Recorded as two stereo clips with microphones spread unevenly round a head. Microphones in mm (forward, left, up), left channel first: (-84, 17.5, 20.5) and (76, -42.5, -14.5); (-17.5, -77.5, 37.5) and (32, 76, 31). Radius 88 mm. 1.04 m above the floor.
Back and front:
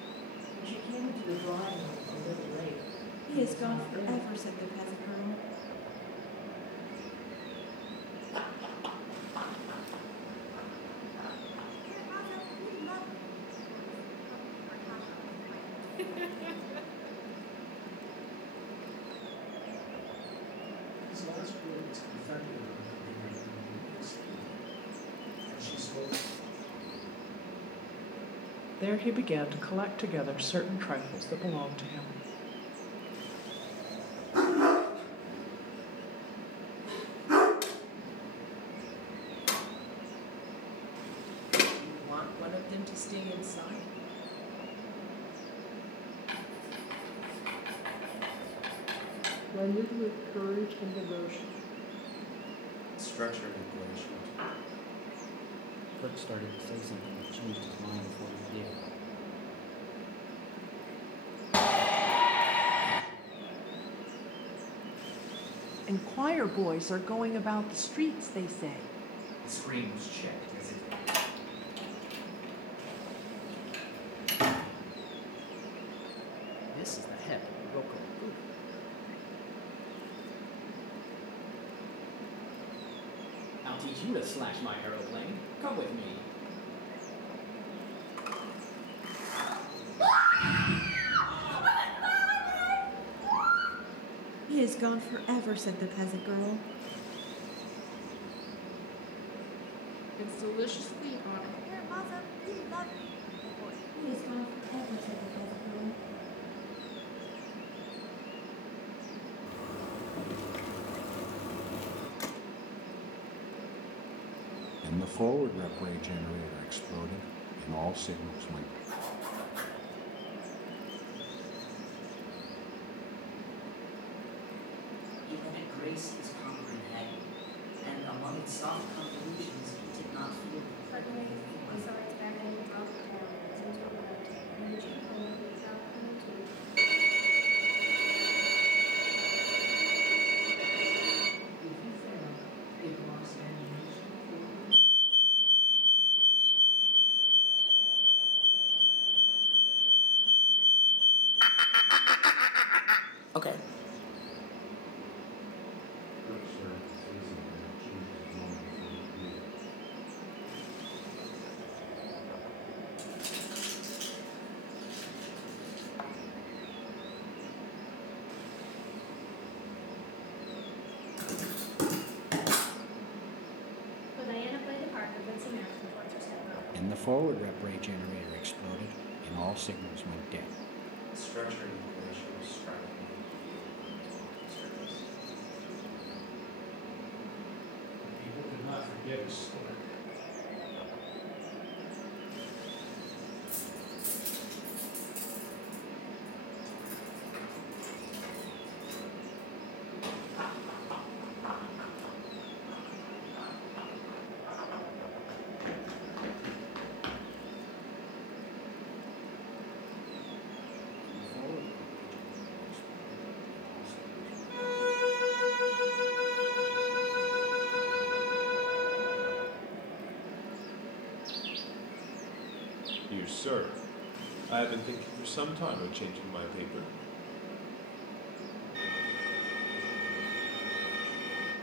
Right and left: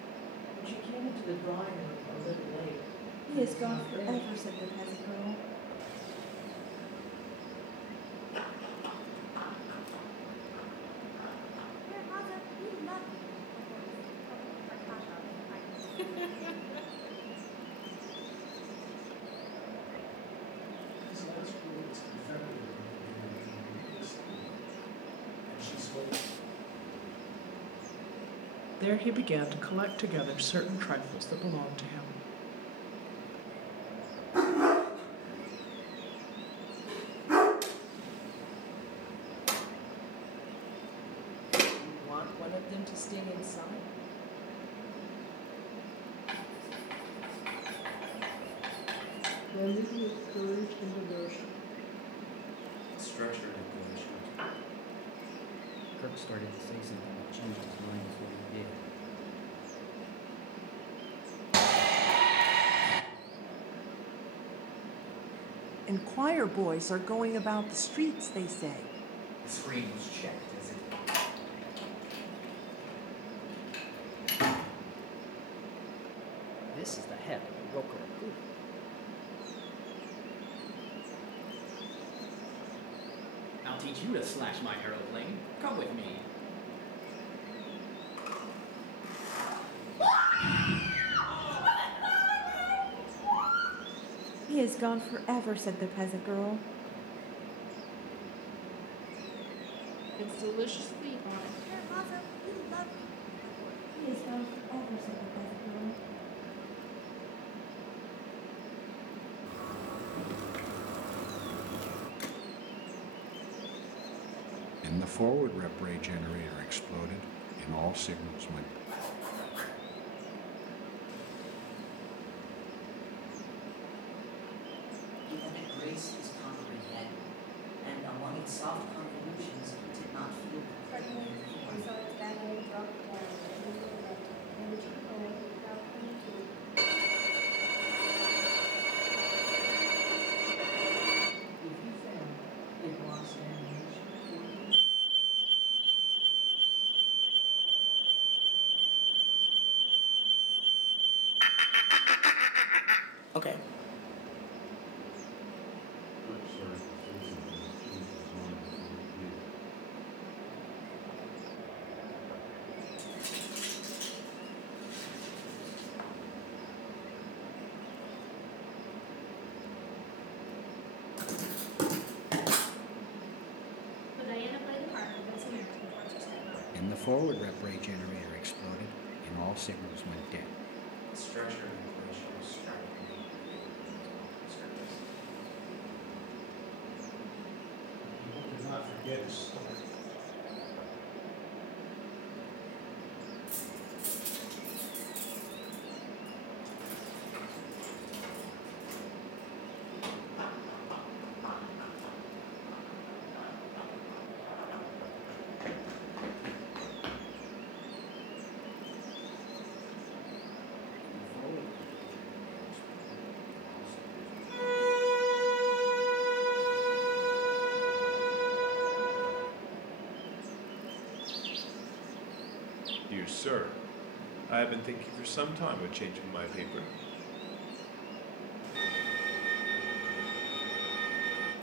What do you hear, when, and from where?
0.5 s a woman speaking: 50° right, 7 m
3.3 s a woman speaking: 140° left, 1.8 m
8.3 s running footsteps: 90° right, 1.2 m; by 11.7 s 70° right, 4 m
11.9 s a woman speaking: 10° right, 1.1 m
15.8 s laughter: 55° right, 1.2 m
21.0 s a man speaking: 60° right, 7.5 m
26.1 s a snare drum: 25° left, 0.6 m
28.8 s a woman speaking: 65° left, 1.0 m
34.3 s a dog barking: 10° right, 4.5 m
37.6 s a drawer: 125° left, 4 m
41.7 s a woman speaking: 40° right, 1.5 m
46.3 s writing: 10° right, 5.5 m
49.5 s a woman speaking: 95° right, 1.3 m
53.0 s a man speaking: 120° right, 2 m
54.4 s a piano: 15° right, 5.5 m
56.0 s a man speaking: 80° right, 1.4 m
61.5 s a shout: 70° left, 1.0 m
65.9 s a woman speaking: 25° left, 0.7 m
69.4 s a man speaking: 5° right, 5.5 m
70.9 s a door slam: 75° right, 2 m
76.7 s a man speaking: 165° left, 1.0 m
83.6 s a man speaking: 45° left, 1.1 m
88.2 s a zipper: 65° right, 2.5 m
90.0 s a scream: 55° right, 2 m
94.5 s a woman speaking: 5° right, 0.8 m
100.2 s a woman speaking: 115° left, 1.2 m
101.7 s a woman speaking: 60° left, 1.1 m
103.9 s a woman speaking: 35° right, 6.5 m
109.5 s a zipper: 100° left, 1.1 m
112.2 s a gunshot: 135° right, 0.7 m
114.8 s a man speaking: 45° left, 0.7 m
118.9 s a zipper: 50° right, 6 m
125.3 s a man speaking: 10° left, 5 m
130.9 s a woman speaking: 140° left, 3.5 m
136.8 s a violin: 5° right, 1.0 m
141.6 s a woman speaking: 5° left, 2.5 m
144.7 s a fire alarm: 25° right, 6 m
151.4 s laughter: 135° right, 0.7 m
156.2 s a man speaking: 10° right, 3 m
163.0 s crumpling: 30° right, 6.5 m
166.0 s a thud: 145° right, 1.6 m
171.2 s writing: 10° left, 3 m
174.2 s a woman speaking: 60° left, 3.5 m
176.7 s a man speaking: 70° right, 0.6 m
181.1 s a man speaking: 50° left, 6 m
188.0 s a man speaking: straight ahead, 6.5 m
193.5 s keys jangling: 25° left, 5 m
200.4 s running footsteps: 60° right, 3 m; by 204.8 s 55° right, 6 m
205.3 s running footsteps: straight ahead, 3.5 m; by 207.4 s 15° right, 2 m
211.0 s a man speaking: 65° right, 2 m
214.5 s a violin: 20° left, 5 m
221.2 s a bird: 15° left, 0.7 m
223.1 s a man speaking: 40° left, 1.2 m
228.8 s a violin: 25° right, 4 m